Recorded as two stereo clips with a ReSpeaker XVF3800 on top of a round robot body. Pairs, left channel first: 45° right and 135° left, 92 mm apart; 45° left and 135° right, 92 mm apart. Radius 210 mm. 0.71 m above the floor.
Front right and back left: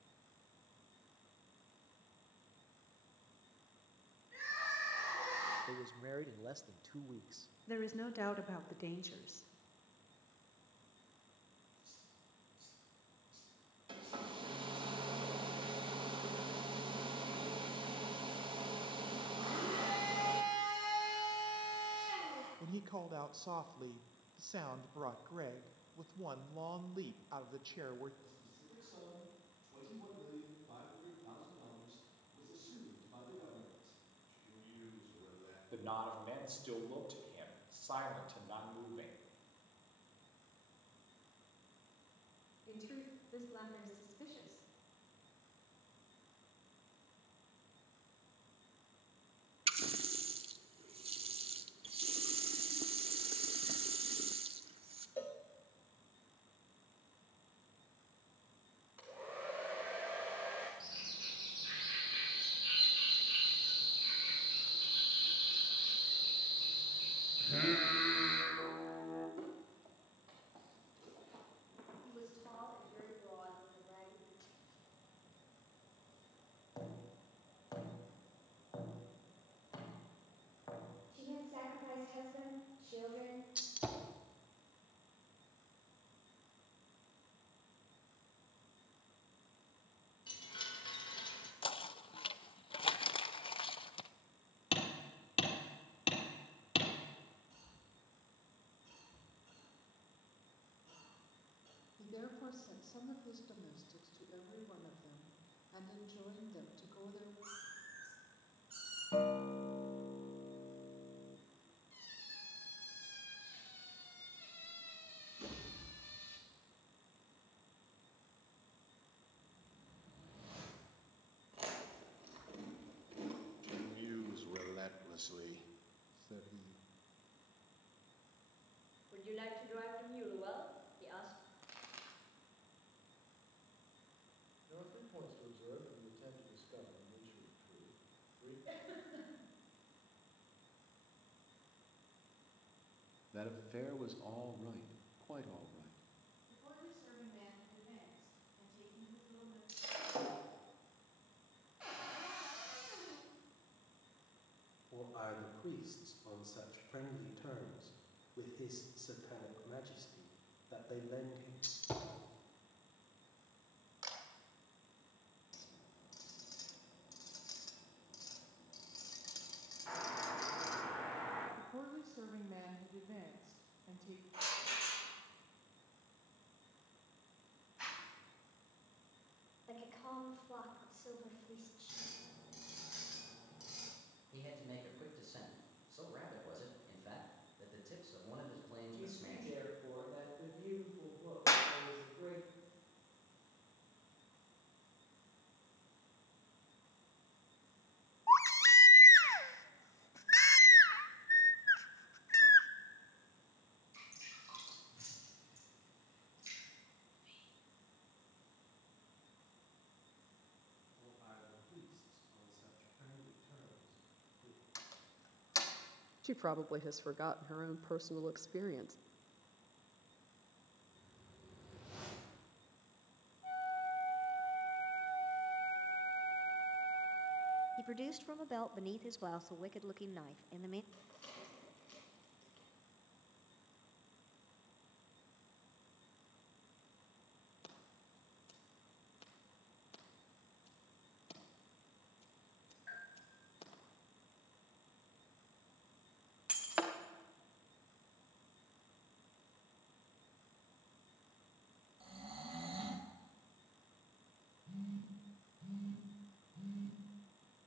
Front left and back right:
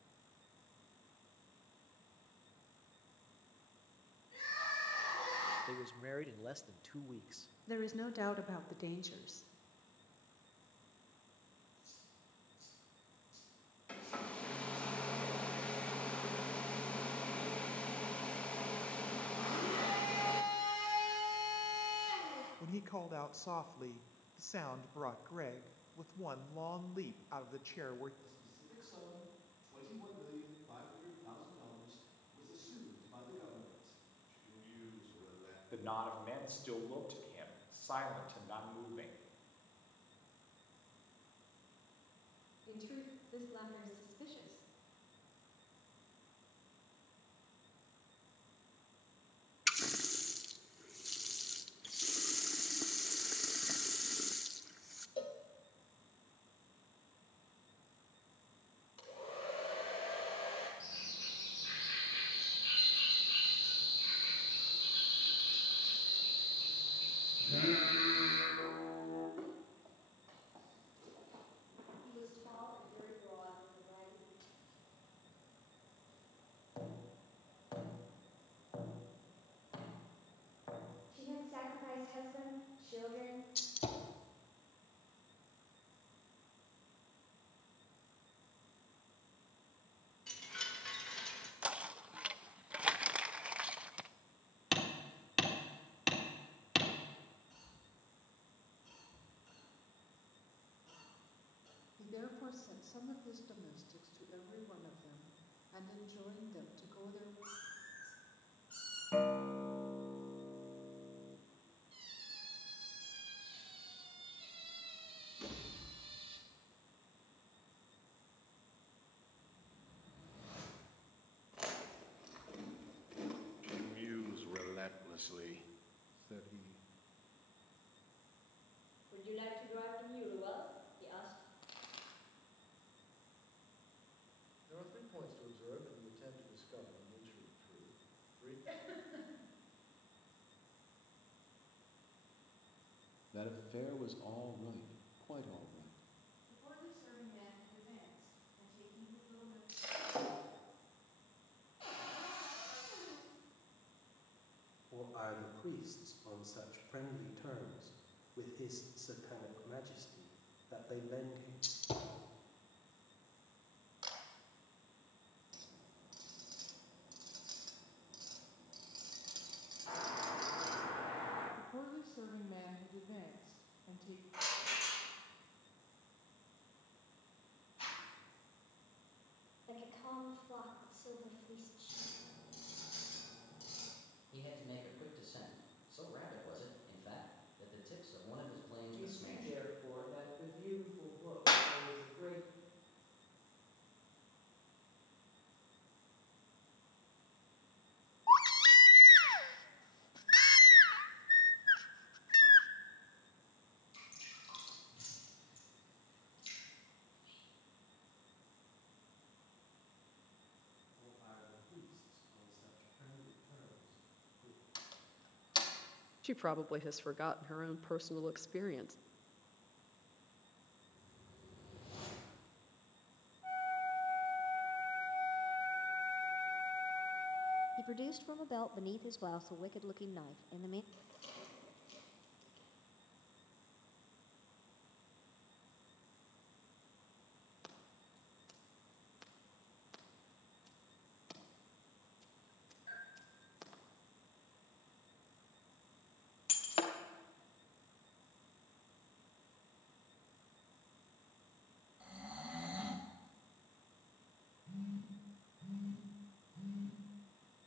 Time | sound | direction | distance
4.3 | crying | 70° left | 6.5 m
5.7 | a man speaking | 140° left | 0.7 m
7.7 | a woman speaking | 10° left | 1.1 m
11.8 | a dropped coin | 105° left | 6.5 m
13.9 | a hair dryer | 120° left | 1.1 m
19.4 | a blender | 90° left | 2 m
22.6 | a man speaking | 105° left | 0.8 m
28.2 | a man speaking | 145° left | 7 m
34.3 | a man speaking | 130° left | 8 m
35.7 | a man speaking | 120° left | 2.5 m
42.7 | a woman speaking | 10° left | 3.5 m
49.7 | a running tap | 135° left | 0.6 m
55.2 | a cowbell | 25° left | 1.4 m
59.0 | a hair dryer | 65° left | 0.6 m
60.8 | a bird | 105° left | 5 m
67.4 | singing | 40° left | 1.3 m
69.4 | footsteps | 165° left | 2.5 m
72.0 | a woman speaking | 55° left | 5.5 m
74.4 | tapping | 5° left | 2 m
81.1 | a woman speaking | 145° left | 3.5 m
83.5 | a gunshot | 55° left | 0.7 m
90.3 | a chime | 35° right | 1.7 m
91.6 | knocking | 55° right | 0.5 m
94.7 | hammering | 45° right | 1.6 m
97.5 | a cough | 135° left | 6 m
102.0 | a woman speaking | 5° right | 2.5 m
107.4 | a cat meowing | 120° left | 4.5 m
109.1 | a guitar | 25° right | 1.0 m
111.9 | a squeak | 115° right | 0.6 m
115.4 | a pop | 135° left | 8 m
119.3 | a whoosh | 115° left | 4 m
121.5 | chewing | 145° left | 2.5 m
123.6 | a man speaking | 155° left | 1.2 m
129.1 | a woman speaking | 50° left | 3.5 m
131.6 | a pop | 75° left | 1.8 m
134.7 | a man speaking | 140° left | 3 m
138.7 | a giggle | 145° left | 4 m
143.3 | a man speaking | 55° left | 1.5 m
146.5 | a woman speaking | 100° left | 7 m
149.7 | breaking glass | 155° left | 2.5 m
151.8 | a cupboard door | 55° left | 4 m
154.9 | a man speaking | 5° right | 2.5 m
161.6 | a gunshot | 30° left | 0.8 m
164.0 | a camera shutter | 175° right | 1.7 m
165.5 | a clink | 95° right | 1.0 m
169.9 | a doorbell | 50° left | 5 m
171.6 | a woman speaking | 85° left | 1.3 m
174.3 | a rattle | 140° left | 7 m
177.8 | a zipper | 55° left | 6.5 m
179.7 | a woman speaking | 35° left | 3.5 m
181.9 | a clink | 50° left | 5 m
184.3 | a man speaking | 80° left | 3.5 m
188.9 | a woman speaking | 145° left | 4.5 m
191.5 | a clap | 10° left | 1.7 m
198.3 | a baby crying | 10° left | 0.5 m
203.9 | dripping | 70° left | 4.5 m
207.1 | whispering | 55° left | 1.7 m
211.0 | a man speaking | 90° left | 5.5 m
214.8 | a door slam | 10° left | 1.3 m
216.2 | a woman speaking | 135° left | 0.7 m
220.9 | a whoosh | 55° left | 4 m
223.4 | a flute | 30° right | 1.4 m
227.8 | a woman speaking | 50° left | 0.6 m
230.9 | a rattle | 30° left | 3 m
237.6 | scissors | 45° right | 1.3 m
242.9 | a bell | 50° left | 5 m
246.5 | breaking glass | 55° left | 0.7 m
252.0 | snoring | 150° left | 1.5 m
254.7 | a phone buzzing | 110° left | 3.5 m